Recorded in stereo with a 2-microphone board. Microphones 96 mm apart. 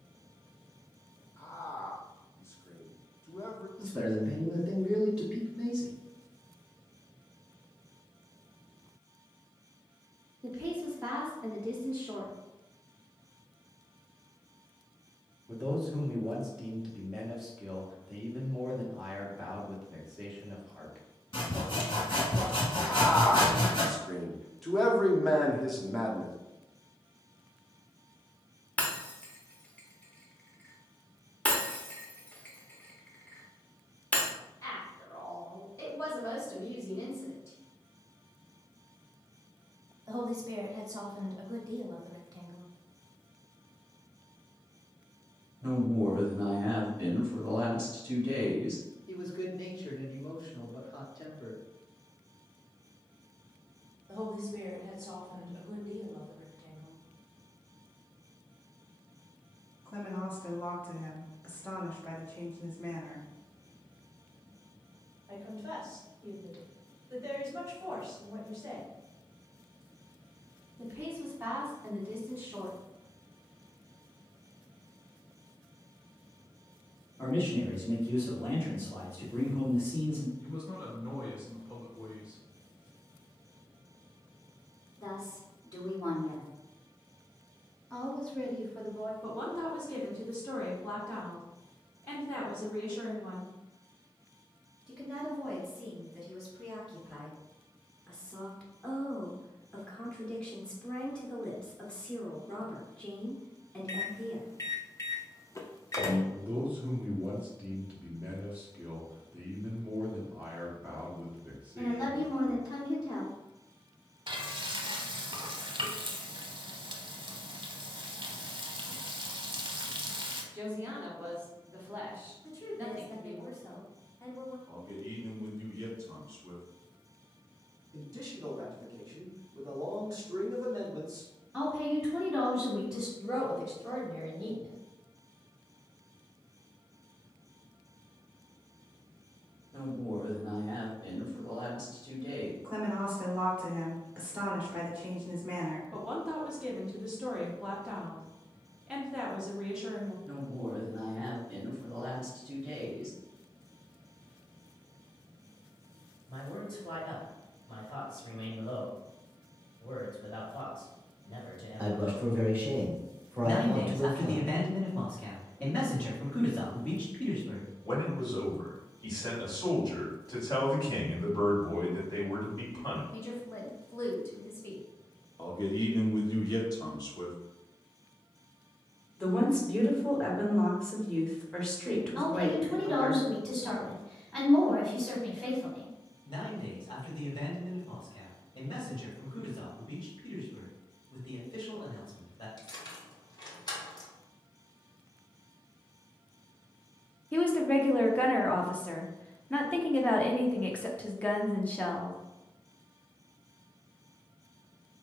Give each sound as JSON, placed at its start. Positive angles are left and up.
{"t": 1.4, "sound": "a man speaking", "side_deg": 25, "distance_m": 0.7}
{"t": 3.8, "sound": "a man speaking", "side_deg": -10, "distance_m": 1.5}
{"t": 10.4, "sound": "a woman speaking", "side_deg": -20, "distance_m": 0.7}
{"t": 15.5, "sound": "a man speaking", "side_deg": -5, "distance_m": 1.0}
{"t": 21.3, "sound": "sawing", "side_deg": 60, "distance_m": 1.8}
{"t": 22.8, "sound": "a man speaking", "side_deg": 0, "distance_m": 0.8}
{"t": 28.8, "sound": "breaking glass", "side_deg": 15, "distance_m": 0.7}
{"t": 34.6, "sound": "a woman speaking", "side_deg": 35, "distance_m": 1.8}
{"t": 40.1, "sound": "a woman speaking", "side_deg": -40, "distance_m": 0.8}
{"t": 45.6, "sound": "a woman speaking", "side_deg": -25, "distance_m": 1.6}
{"t": 49.1, "sound": "a man speaking", "side_deg": 45, "distance_m": 1.0}
{"t": 54.1, "sound": "a woman speaking", "side_deg": -35, "distance_m": 1.1}
{"t": 59.9, "sound": "a woman speaking", "side_deg": 20, "distance_m": 0.8}
{"t": 65.3, "sound": "a woman speaking", "side_deg": -30, "distance_m": 1.5}
{"t": 70.8, "sound": "a woman speaking", "side_deg": -20, "distance_m": 1.1}
{"t": 77.2, "sound": "a man speaking", "side_deg": 25, "distance_m": 1.5}
{"t": 80.4, "sound": "a man speaking", "side_deg": -10, "distance_m": 1.3}
{"t": 85.0, "sound": "a woman speaking", "side_deg": 45, "distance_m": 1.5}
{"t": 87.9, "sound": "a woman speaking", "side_deg": 10, "distance_m": 0.8}
{"t": 89.2, "sound": "a woman speaking", "side_deg": 20, "distance_m": 1.0}
{"t": 94.9, "sound": "a woman speaking", "side_deg": 0, "distance_m": 1.0}
{"t": 98.1, "sound": "a woman speaking", "side_deg": 10, "distance_m": 1.4}
{"t": 103.9, "sound": "a microwave", "side_deg": 35, "distance_m": 0.5}
{"t": 106.3, "sound": "a man speaking", "side_deg": -15, "distance_m": 0.8}
{"t": 111.8, "sound": "a woman speaking", "side_deg": 45, "distance_m": 1.5}
{"t": 114.3, "sound": "frying", "side_deg": -60, "distance_m": 0.6}
{"t": 120.5, "sound": "a woman speaking", "side_deg": -20, "distance_m": 0.9}
{"t": 122.4, "sound": "a woman speaking", "side_deg": 35, "distance_m": 1.0}
{"t": 124.7, "sound": "a man speaking", "side_deg": -30, "distance_m": 1.3}
{"t": 127.9, "sound": "a man speaking", "side_deg": -40, "distance_m": 1.2}
{"t": 131.5, "sound": "a woman speaking", "side_deg": -5, "distance_m": 1.8}
{"t": 133.2, "sound": "a woman speaking", "side_deg": 30, "distance_m": 1.6}
{"t": 139.7, "sound": "a woman speaking", "side_deg": 50, "distance_m": 1.5}
{"t": 142.6, "sound": "a woman speaking", "side_deg": -15, "distance_m": 1.5}
{"t": 145.9, "sound": "a woman speaking", "side_deg": -10, "distance_m": 0.7}
{"t": 150.2, "sound": "a woman speaking", "side_deg": -10, "distance_m": 1.3}
{"t": 156.3, "sound": "a man speaking", "side_deg": 55, "distance_m": 1.7}
{"t": 161.8, "sound": "a man speaking", "side_deg": -20, "distance_m": 1.3}
{"t": 163.4, "sound": "a man speaking", "side_deg": 15, "distance_m": 1.3}
{"t": 167.8, "sound": "a man speaking", "side_deg": 45, "distance_m": 1.9}
{"t": 173.1, "sound": "a woman speaking", "side_deg": 25, "distance_m": 0.9}
{"t": 175.4, "sound": "a man speaking", "side_deg": 45, "distance_m": 0.9}
{"t": 179.2, "sound": "a woman speaking", "side_deg": 5, "distance_m": 1.3}
{"t": 182.2, "sound": "a woman speaking", "side_deg": 0, "distance_m": 1.9}
{"t": 186.2, "sound": "a man speaking", "side_deg": 55, "distance_m": 1.5}
{"t": 192.6, "sound": "keys jangling", "side_deg": 50, "distance_m": 1.0}
{"t": 197.3, "sound": "a woman speaking", "side_deg": 15, "distance_m": 0.6}